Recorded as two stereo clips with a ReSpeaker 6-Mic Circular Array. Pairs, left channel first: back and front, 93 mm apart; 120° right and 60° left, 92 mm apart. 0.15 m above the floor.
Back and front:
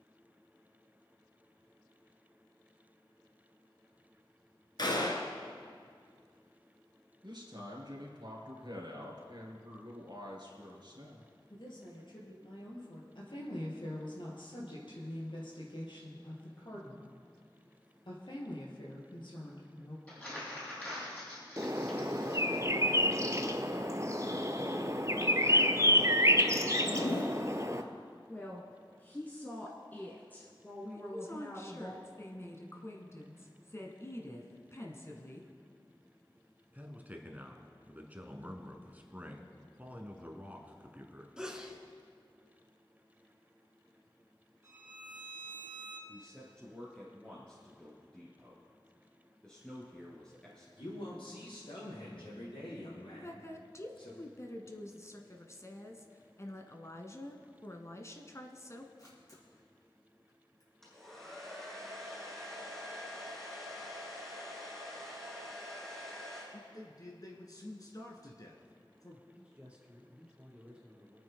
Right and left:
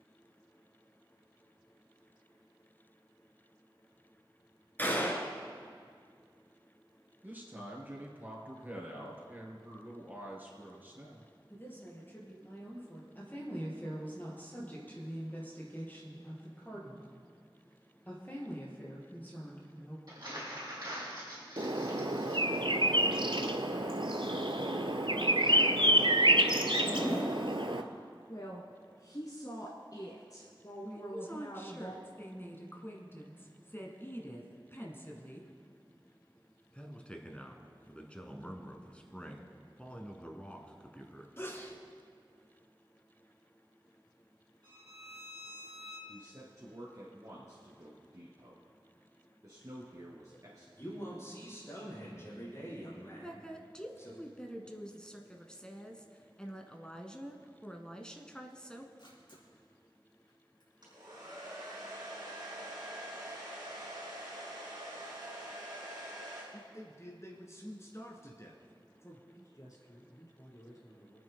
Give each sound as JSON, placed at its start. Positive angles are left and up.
{"t": 4.8, "sound": "a gunshot", "azimuth_deg": 175, "distance_m": 1.7}
{"t": 7.2, "sound": "a man speaking", "azimuth_deg": -5, "distance_m": 3.0}
{"t": 11.5, "sound": "a woman speaking", "azimuth_deg": 175, "distance_m": 3.5}
{"t": 13.2, "sound": "a woman speaking", "azimuth_deg": 170, "distance_m": 4.0}
{"t": 20.1, "sound": "crumpling", "azimuth_deg": 105, "distance_m": 6.0}
{"t": 21.6, "sound": "a bird", "azimuth_deg": 50, "distance_m": 0.9}
{"t": 26.8, "sound": "a zipper", "azimuth_deg": 165, "distance_m": 1.8}
{"t": 28.3, "sound": "a woman speaking", "azimuth_deg": -120, "distance_m": 1.4}
{"t": 30.9, "sound": "a woman speaking", "azimuth_deg": -160, "distance_m": 1.7}
{"t": 36.7, "sound": "a man speaking", "azimuth_deg": -55, "distance_m": 1.6}
{"t": 41.4, "sound": "a sneeze", "azimuth_deg": -75, "distance_m": 2.0}
{"t": 44.6, "sound": "a violin", "azimuth_deg": 60, "distance_m": 2.5}
{"t": 46.1, "sound": "a man speaking", "azimuth_deg": 100, "distance_m": 2.0}
{"t": 50.8, "sound": "a man speaking", "azimuth_deg": 180, "distance_m": 5.5}
{"t": 53.1, "sound": "a woman speaking", "azimuth_deg": 165, "distance_m": 1.2}
{"t": 59.0, "sound": "a camera shutter", "azimuth_deg": -135, "distance_m": 4.5}
{"t": 60.8, "sound": "a hair dryer", "azimuth_deg": 95, "distance_m": 6.5}
{"t": 66.5, "sound": "a man speaking", "azimuth_deg": -165, "distance_m": 1.7}
{"t": 69.3, "sound": "a man speaking", "azimuth_deg": -75, "distance_m": 3.0}